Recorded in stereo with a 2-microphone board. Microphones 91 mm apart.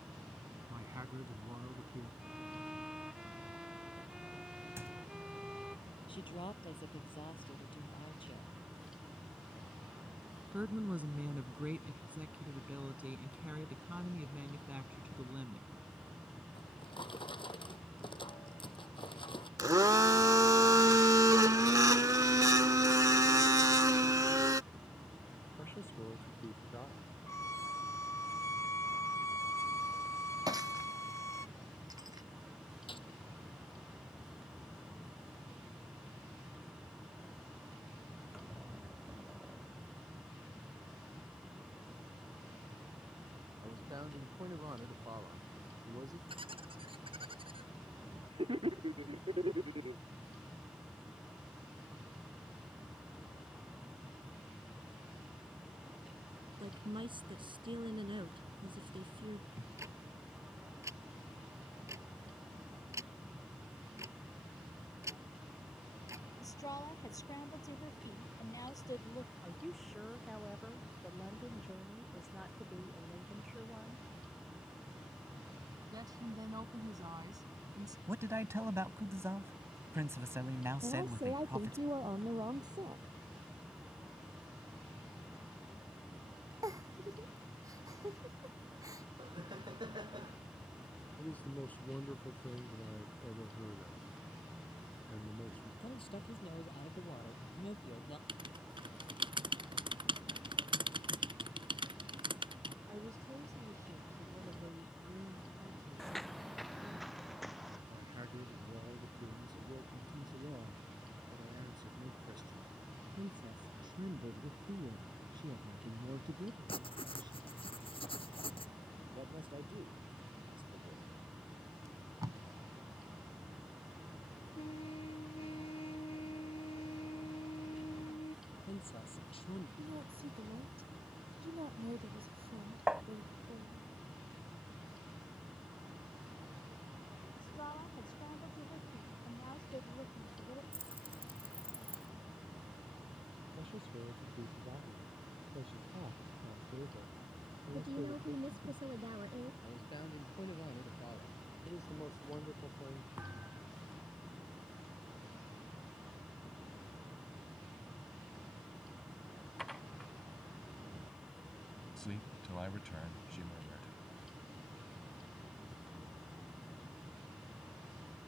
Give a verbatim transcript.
My Hagrid and royalty. She dropped as if exhausted into her armchair. Ferdinand was a man of great executive ability and carried the economy of manufacture to the limit. Precious royalty food forgotten. Bound in point of honor to follow. Who was it? Like mice that steal in and out, as if they feared. Estralla had scrambled to her feet and now stood looking. Are you sure, however, the London journey is not to be a Lincolnshire one? Let him then open his eyes. And what did I tell about Kutuzov? Prince Vasily now and said with a prophet. I think you are on the wrong foot. It is the most wonderful thing that I have ever heard of. And the most... Kind of stuck his nose out of the water. Pinocchio got... I was closing the ship with one of those green houses. Hagrid and all the things awoken Tita Law, but I answered no question. Princess trembled with fear. She had nothing more to give. What must I do? Asked the boy. Princess trembled. Do not see the light. Do not know there was a friend waiting for you. Estralla had scrambled to her feet and now stood looking for the little... Precious words of food forgotten. Precious talk on the table. But do you know who Miss Priscilla Dower is? I was bound in point of honor to follow. It is the most wonderful thing. Sleep till I return, she murmured.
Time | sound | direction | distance
0.7 | a man speaking | 35° right (ahead or behind) | ?
2.2 | a violin | 5° right (ahead or behind) | ?
4.8 | a squeak | 30° right (ahead or behind) | ?
6.1 | a woman speaking | 65° left (ahead or behind) | ?
10.5 | a woman speaking | 15° right (ahead or behind) | ?
16.6 | a drawer | 65° left (ahead or behind) | ?
19.6 | a blender | 35° right (ahead or behind) | ?
25.6 | a man speaking | 25° left (ahead or behind) | ?
27.3 | a violin | 35° left (ahead or behind) | ?
30.5 | breaking glass | 45° right (ahead or behind) | ?
32.9 | a gunshot | 65° left (ahead or behind) | ?
38.3 | a squeak | 5° right (ahead or behind) | ?
43.6 | a man speaking | 40° right (ahead or behind) | ?
46.3 | laughter | 75° right (ahead or behind) | ?
56.6 | a woman speaking | 65° right (ahead or behind) | ?
59.5 | ticking | 30° right (ahead or behind) | ?
66.4 | a woman speaking | 40° left (ahead or behind) | ?
69.4 | a woman speaking | centre (ahead or behind) | ?
75.9 | a woman speaking | 45° right (ahead or behind) | ?
78.1 | a man speaking | 30° right (ahead or behind) | ?
80.8 | a woman speaking | 50° right (ahead or behind) | ?
86.6 | a giggle | 40° right (ahead or behind) | ?
89.2 | laughter | 55° right (ahead or behind) | ?
91.2 | a man speaking | 20° left (ahead or behind) | ?
95.8 | a man speaking | 70° left (ahead or behind) | ?
98.3 | writing | 65° right (ahead or behind) | ?
102.9 | a woman speaking | 30° right (ahead or behind) | ?
106.0 | footsteps | 5° left (ahead or behind) | ?
107.9 | a man speaking | 50° right (ahead or behind) | ?
113.0 | a woman speaking | 55° right (ahead or behind) | ?
116.7 | writing | 75° left (ahead or behind) | ?
119.1 | a man speaking | 70° right (ahead or behind) | ?
121.8 | tape being pulled | 40° right (ahead or behind) | ?
124.5 | a trumpet | 85° left | ?
128.4 | a woman speaking | 80° left | ?
129.8 | a woman speaking | 85° right | ?
132.9 | tapping | 10° right (ahead or behind) | ?
137.4 | a woman speaking | 55° left (ahead or behind) | ?
140.7 | keys jangling | 80° right | ?
143.6 | a man speaking | 80° right | ?
147.7 | a woman speaking | 60° right (ahead or behind) | ?
149.6 | a man speaking | 60° left (ahead or behind) | ?
151.7 | a man speaking | 35° left (ahead or behind) | ?
153.2 | a thud | 25° right (ahead or behind) | ?
159.6 | dishes clattering | 5° left (ahead or behind) | ?
162.0 | a man speaking | 5° left (ahead or behind) | ?